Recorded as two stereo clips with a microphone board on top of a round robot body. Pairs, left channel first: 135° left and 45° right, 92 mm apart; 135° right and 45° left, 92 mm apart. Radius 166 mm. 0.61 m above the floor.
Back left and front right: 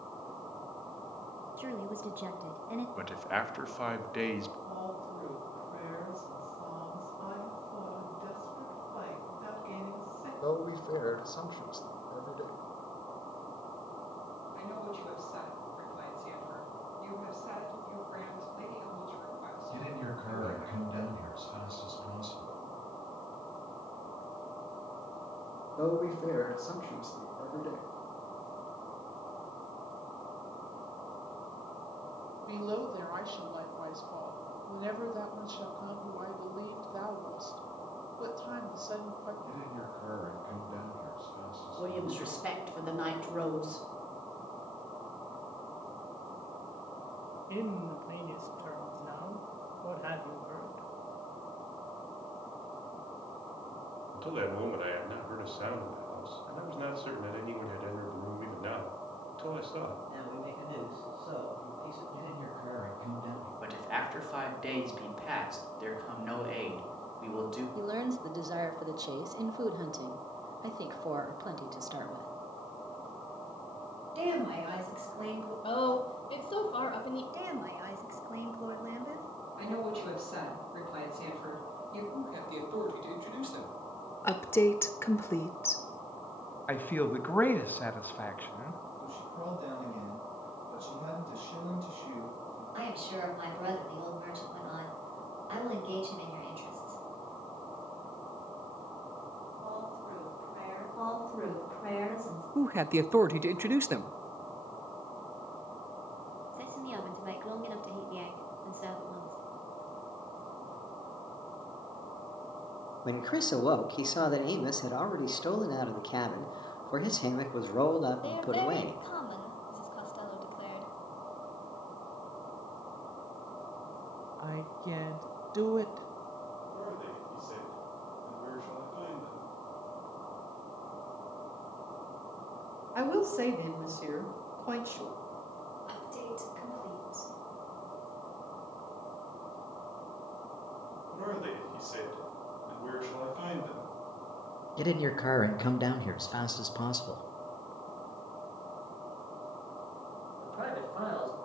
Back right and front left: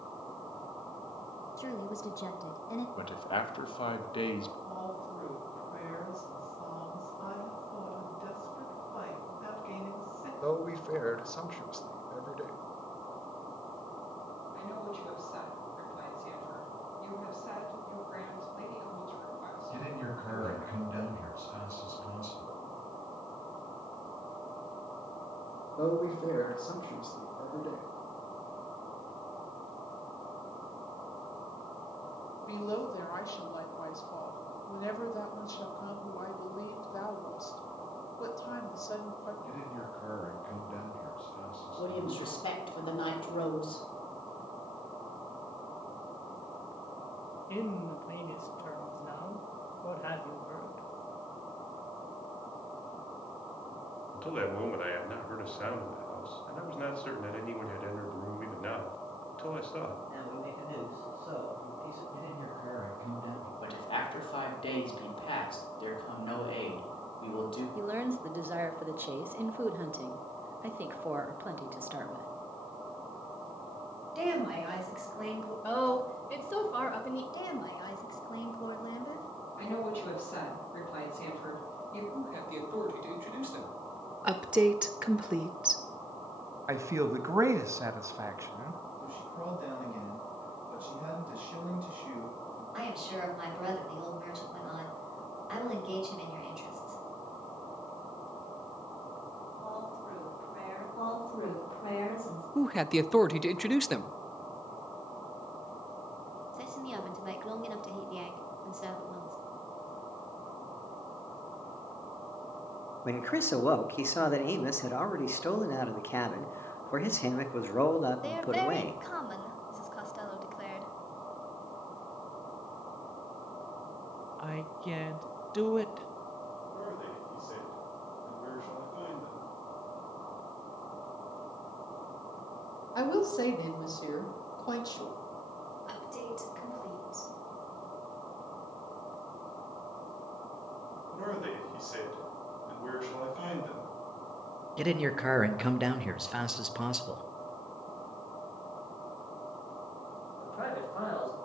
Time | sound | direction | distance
1.6 | a woman speaking | 105° right | 1.2 m
3.0 | a man speaking | 135° right | 1.1 m
4.7 | a woman speaking | 50° right | 7 m
10.4 | a man speaking | 145° left | 1.2 m
14.5 | a woman speaking | 60° right | 7 m
19.7 | a man speaking | 20° right | 6.5 m
25.8 | a man speaking | 145° right | 2 m
32.5 | a woman speaking | 85° right | 1.7 m
39.4 | a man speaking | 60° right | 1.8 m
41.8 | a woman speaking | 120° right | 3 m
47.5 | a woman speaking | 90° right | 1.5 m
54.1 | a man speaking | 60° right | 1.9 m
60.0 | a man speaking | 25° right | 4.5 m
62.1 | a man speaking | 15° right | 5.5 m
63.6 | a man speaking | 130° right | 3 m
67.8 | a woman speaking | 15° right | 1.1 m
74.2 | a woman speaking | 40° right | 3 m
75.6 | a woman speaking | 150° left | 1.4 m
77.3 | a woman speaking | 100° right | 1.6 m
79.6 | a woman speaking | 65° right | 7 m
82.1 | a man speaking | 20° right | 3 m
84.2 | a woman speaking | 105° left | 1.0 m
86.7 | a man speaking | 75° left | 1.1 m
89.0 | a man speaking | 30° right | 5 m
92.7 | a woman speaking | 40° right | 5.5 m
99.6 | a woman speaking | 45° right | 6.5 m
101.0 | a woman speaking | 125° right | 3 m
102.5 | a man speaking | 50° right | 0.6 m
106.5 | a woman speaking | 20° right | 1.1 m
113.0 | a man speaking | 165° left | 1.1 m
118.2 | a woman speaking | 140° left | 1.3 m
124.4 | a woman speaking | 45° right | 0.6 m
126.7 | a man speaking | 70° right | 3.5 m
132.9 | a woman speaking | 105° right | 1.8 m
135.9 | a woman speaking | 50° right | 4.5 m
141.1 | a man speaking | 50° right | 7 m
144.8 | a man speaking | 125° left | 0.9 m
150.4 | a man speaking | 70° right | 4 m